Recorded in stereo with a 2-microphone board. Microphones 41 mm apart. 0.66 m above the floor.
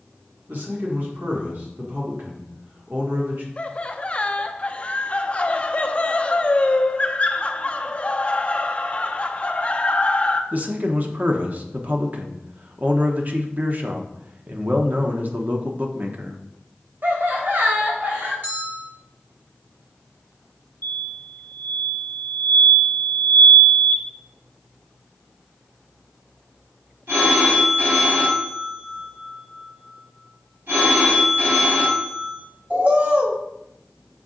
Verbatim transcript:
The second was Purvis, the publican, owner of a... The second was Purvis, the publican, owner of the chief beer shop, and well known as the local bookmaker.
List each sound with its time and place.
0.5 s a man speaking: 45° right (ahead or behind), 1.3 m
3.6 s laughter: 30° left (ahead or behind), 0.6 m
10.5 s a man speaking: 40° right (ahead or behind), 0.9 m
17.0 s laughter: 55° right (ahead or behind), 3 m
18.4 s a bell: 45° right (ahead or behind), 1.5 m
20.8 s an explosion: 60° left (ahead or behind), 0.8 m
27.1 s a phone ringing: 75° right (ahead or behind), 3.5 m
32.7 s a bird: 35° right (ahead or behind), 1.1 m